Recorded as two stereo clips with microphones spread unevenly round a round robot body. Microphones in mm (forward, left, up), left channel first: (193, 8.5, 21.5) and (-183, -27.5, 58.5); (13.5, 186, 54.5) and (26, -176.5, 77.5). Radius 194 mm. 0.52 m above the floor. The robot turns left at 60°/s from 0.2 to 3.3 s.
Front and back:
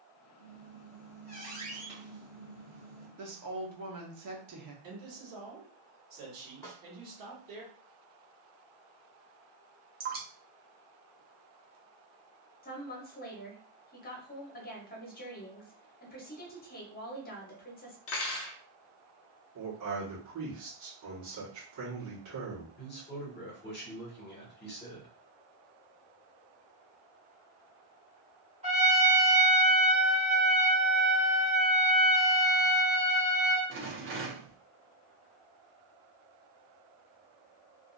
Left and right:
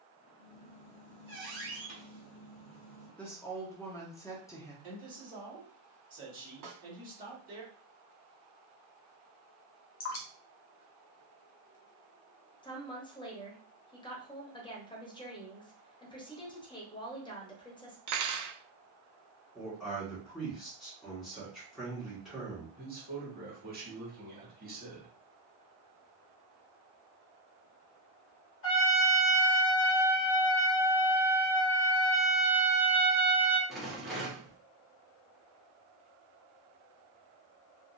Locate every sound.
0.4 s a squeak: straight ahead, 1.5 m; by 3.1 s 165° right, 1.5 m
3.2 s a woman speaking: 175° left, 1.0 m; by 4.7 s 165° left, 1.0 m
4.8 s a man speaking: 135° right, 1.9 m
6.6 s a snare drum: 75° right, 1.3 m
10.0 s dripping: 120° left, 0.8 m
12.6 s a woman speaking: 30° left, 1.0 m
18.1 s cutlery clinking: 45° right, 0.6 m
19.6 s a man speaking: straight behind, 1.5 m
22.8 s a man speaking: 30° right, 1.6 m
28.6 s a trumpet: 115° left, 1.2 m
33.7 s a rattle: 175° left, 1.1 m